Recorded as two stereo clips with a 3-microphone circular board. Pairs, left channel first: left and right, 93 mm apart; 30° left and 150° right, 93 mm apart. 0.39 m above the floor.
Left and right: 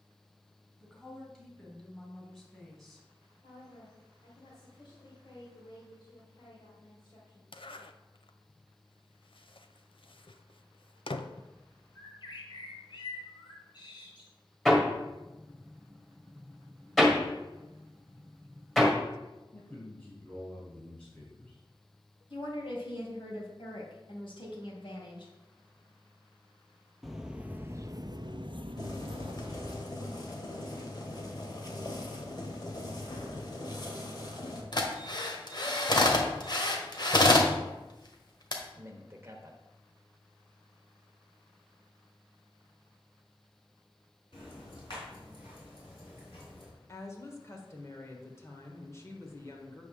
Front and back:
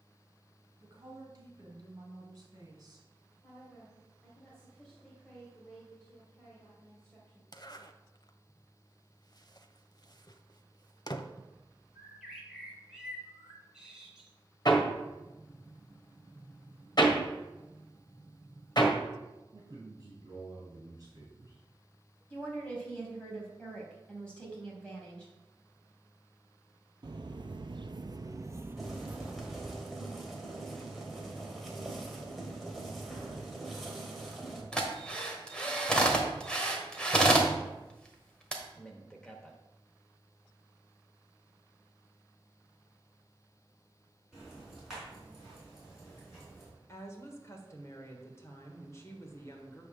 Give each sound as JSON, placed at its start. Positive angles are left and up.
{"t": 0.8, "sound": "a woman speaking", "azimuth_deg": 165, "distance_m": 2.5}
{"t": 3.4, "sound": "a woman speaking", "azimuth_deg": 110, "distance_m": 1.9}
{"t": 7.5, "sound": "a zipper", "azimuth_deg": 70, "distance_m": 0.5}
{"t": 11.9, "sound": "a bird", "azimuth_deg": 130, "distance_m": 2.0}
{"t": 14.7, "sound": "hammering", "azimuth_deg": 5, "distance_m": 1.6}
{"t": 19.5, "sound": "a man speaking", "azimuth_deg": 155, "distance_m": 3.5}
{"t": 22.3, "sound": "a woman speaking", "azimuth_deg": 110, "distance_m": 2.5}
{"t": 27.0, "sound": "footsteps", "azimuth_deg": 180, "distance_m": 0.7}
{"t": 28.8, "sound": "boiling", "azimuth_deg": 120, "distance_m": 1.7}
{"t": 34.7, "sound": "a drill", "azimuth_deg": 110, "distance_m": 1.4}
{"t": 38.8, "sound": "a man speaking", "azimuth_deg": -50, "distance_m": 0.9}
{"t": 44.3, "sound": "ticking", "azimuth_deg": 125, "distance_m": 4.0}
{"t": 46.9, "sound": "a woman speaking", "azimuth_deg": 60, "distance_m": 1.5}